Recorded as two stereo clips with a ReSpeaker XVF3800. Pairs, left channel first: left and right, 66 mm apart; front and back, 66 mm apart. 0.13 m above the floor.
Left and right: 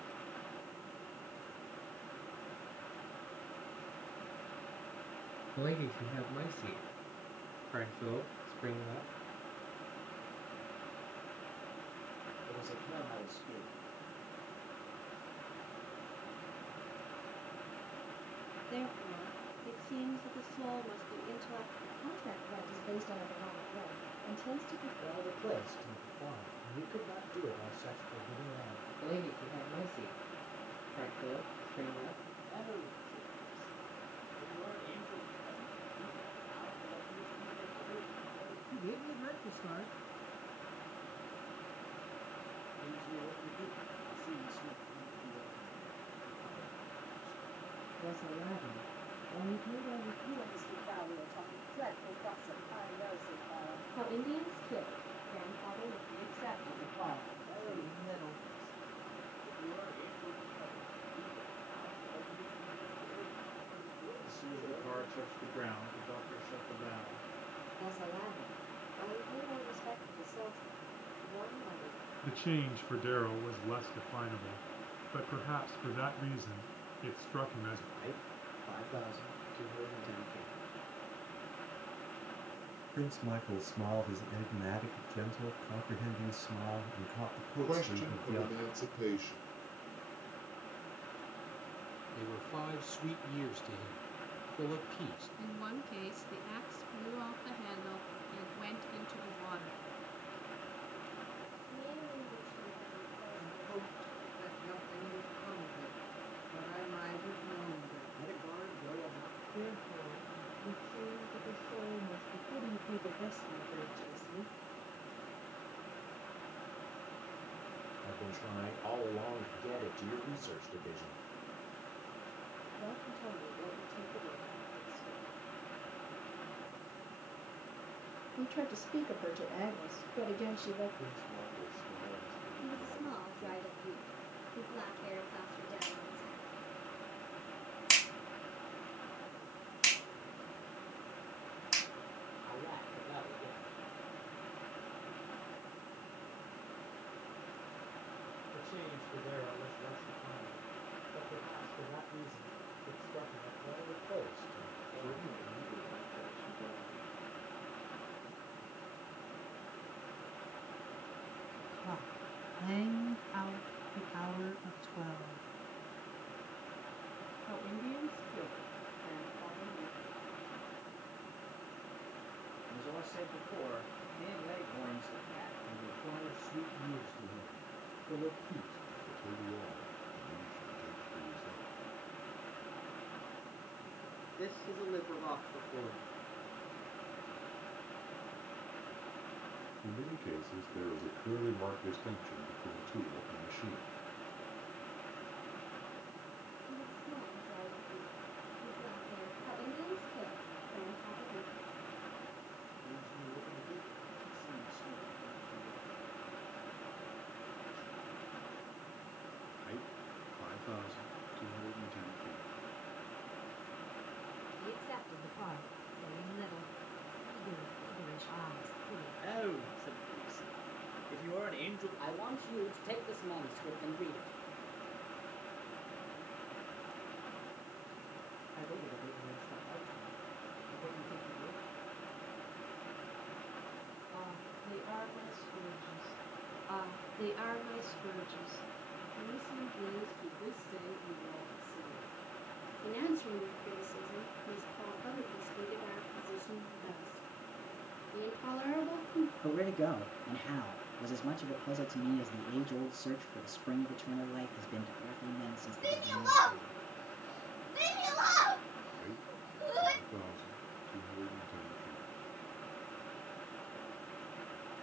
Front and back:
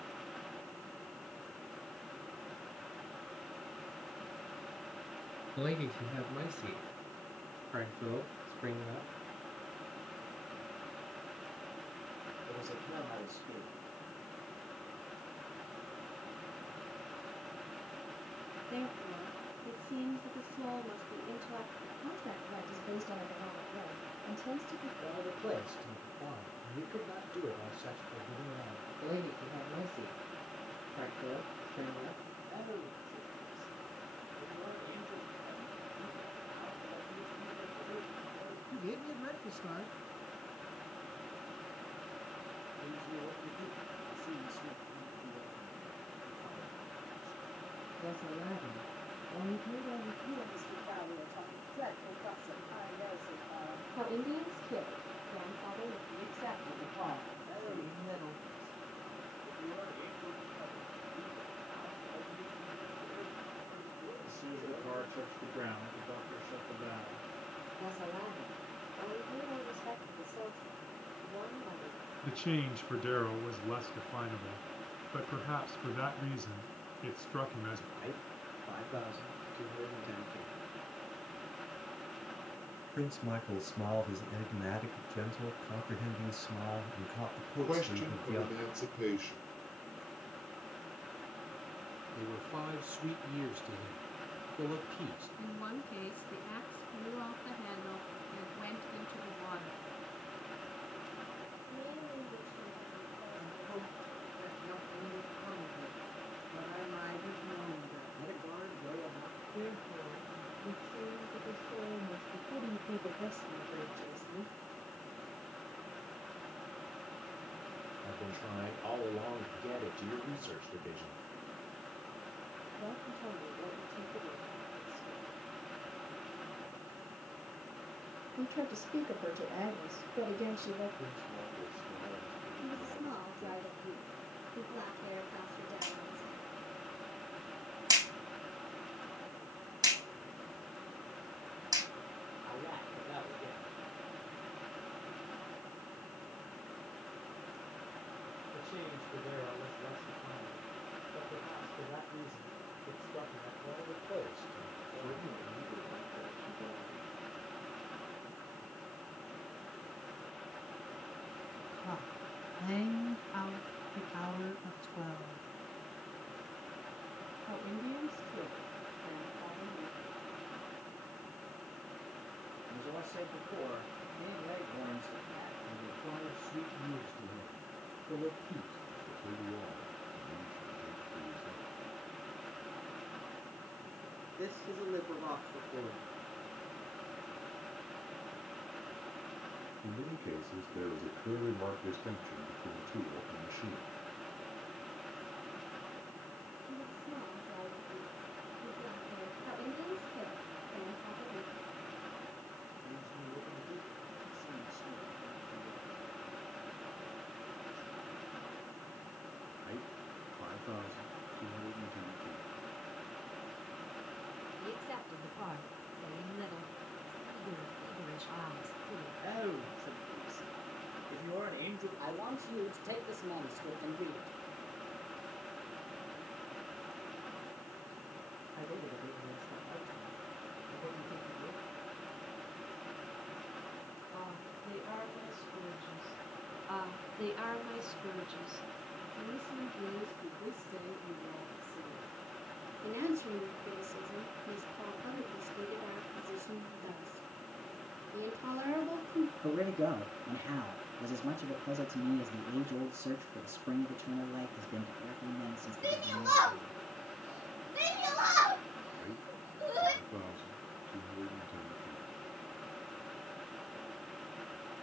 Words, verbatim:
Lady can have my seat, cried Philip, springing up. It is a tale how to speak. Therefore, it seems that the soul must be intellectual. Once that quest is based on a demonic right and tends to perform the quest to perform. You could not do it on such forbidden land. The lady can have my seat, cried Philip, springing up. Emily, said Chris, if your angels can do that, how could I use anything to do? You gave me a dreadful start. Things were what you did. I see you sweet you Yes, I imagine. Well, you told over you and Mister Crowley are talking dreadful gossip. I know, said Clara. How Indians killed. Grandfather will be exactly the part. Emily in the middle. If your angels can do that, how could I use anything to do? As soon as the car touched the ground, the doctor shut the valve. Yes, Aladdin. While he paid all respect to the Sultan, one wondered. The change for Darrow was less definable, but perhaps for that reason, it struck him as five thousand two hundred ten K. Prince Michael smiled his enigmatic, gentle, comprehending smile and caught the coat sleeve of the emancipation. They were five sweet years to him, full of peace. In one case, the axe flew off the handle and went into the water. Mainly the children, because I hoped that nothing would come of it, but I might have known better. Let it guard go about. Therefore, it seems that the soul must be. What do you think of this, my brave Jason? I've been trying all along to get it to your research division. Well, can tell me what you take away from this story. I tried to speak of her to Agnes, but again she left. Prince Michael smiled. He was a small, dried-up youth. His black hair plastered down on his head. I laughed at that again. The change for Darrow was less definable, but perhaps for that reason, it struck him as well the quest to perform. Certainly, you would like her to go. Clock playing out the hour of twelve. How Indians killed. Grandfather lived. As I said before, me and Leghorns have cat. They were five sweet years to him, full of peace. I told you all, and you should judge for yourself. This is a LibriVox recording. In many cases, there is a clearly marked distinction between tool and machine. He was small, dried-up youth. His black hair. How Indians killed. Grandfather lived. Things were what you did. I see you sweet Height, five thousand two hundred ten feet. He accepted the part, saying little. Eager, feverish eyes, pity. Oh, said the priest. If you are an angel, I want you to take this manuscript and read it. I waited a bit and then stepped out to him. And what do you think he did? Ah, they are my scourges. Ah, they are my scourges. Gruesome blues people say you won't see. In answering your criticism, Miss Paul publicly stated our position thus. The intolerable con- But where to go, and how, was as much of a puzzle to me as the age-old search for the spring of eternal life has been to earthly men since the beginning of time. Leave me alone! Height, five thousand two hundred ten feet.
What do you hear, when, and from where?
5.6 s a man speaking: 85° left, 2 m; by 9.1 s 125° right, 2.5 m
12.5 s a man speaking: 140° right, 4.5 m
18.7 s a woman speaking: 155° left, 1.3 m
22.0 s a woman speaking: 145° right, 3 m
25.0 s a man speaking: 110° right, 2.5 m
29.0 s a man speaking: 170° right, 3 m
32.5 s a man speaking: 175° left, 4.5 m
38.7 s a man speaking: 75° left, 1.5 m
42.8 s a man speaking: 155° right, 3 m
48.0 s a woman speaking: 60° right, 1.9 m
50.2 s a woman speaking: 135° right, 6.5 m
53.9 s a woman speaking: 170° right, 5 m
56.1 s a woman speaking: 140° right, 6.5 m
57.5 s a man speaking: 115° right, 5.5 m
64.2 s a man speaking: 170° left, 2.5 m
67.8 s a woman speaking: 115° right, 5 m
72.2 s a man speaking: 60° left, 1.4 m
78.0 s a man speaking: 115° right, 3.5 m
83.0 s a man speaking: 80° right, 2 m
87.5 s a man speaking: 105° right, 3.5 m
92.2 s a man speaking: 150° left, 1.2 m
95.4 s a woman speaking: 5° left, 1.1 m
101.7 s a woman speaking: 125° right, 4 m
103.4 s a woman speaking: 170° right, 1.8 m
108.2 s a man speaking: 140° right, 2.0 m
109.5 s a woman speaking: 100° right, 3.5 m
112.5 s a woman speaking: 125° right, 5 m
118.0 s a man speaking: 110° right, 4.5 m
122.8 s a woman speaking: 120° right, 6 m
128.4 s a woman speaking: 140° right, 3 m
131.0 s a man speaking: 110° right, 3.5 m
132.6 s a woman speaking: 155° right, 2.5 m
135.8 s a clap: straight behind, 5.5 m
142.4 s a man speaking: 105° right, 3.5 m
148.5 s a man speaking: 100° right, 3.5 m
153.6 s a man speaking: 95° right, 3 m
154.9 s a man speaking: 145° right, 4.5 m
161.6 s a woman speaking: 50° right, 1.3 m
167.4 s a woman speaking: 155° left, 3 m
172.7 s a man speaking: straight behind, 3 m
175.7 s a man speaking: 70° right, 3.5 m
178.9 s a man speaking: 135° right, 1.1 m
184.4 s a man speaking: 145° left, 2 m
189.8 s a man speaking: 135° right, 3 m
196.7 s a woman speaking: 135° right, 3 m
199.4 s a woman speaking: 125° right, 5 m
202.8 s a man speaking: 160° right, 3 m
209.6 s a man speaking: 165° right, 1.4 m
214.6 s a woman speaking: 115° left, 1.2 m
219.2 s a man speaking: 175° right, 2.5 m
222.0 s a man speaking: 155° left, 2.5 m
228.6 s a man speaking: 165° right, 3.5 m
234.1 s a woman speaking: 90° right, 4 m
236.7 s a woman speaking: 110° right, 1.4 m
239.1 s a woman speaking: 135° right, 1.6 m
242.8 s a woman speaking: 145° left, 2 m
249.4 s a man speaking: 175° left, 1.5 m
255.8 s a shout: 125° right, 5 m
258.9 s a man speaking: 120° right, 1.6 m